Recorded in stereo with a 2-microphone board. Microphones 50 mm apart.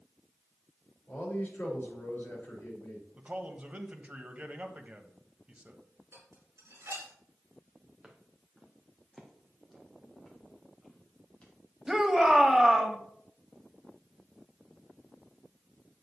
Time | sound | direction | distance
1.1 | a man speaking | 40° left (ahead or behind) | 4.5 m
3.2 | a man speaking | 30° right (ahead or behind) | 1.3 m
6.1 | dishes clattering | 70° right (ahead or behind) | 4.5 m
8.0 | footsteps | 15° right (ahead or behind) | 2 m
11.9 | a shout | 10° right (ahead or behind) | 1.2 m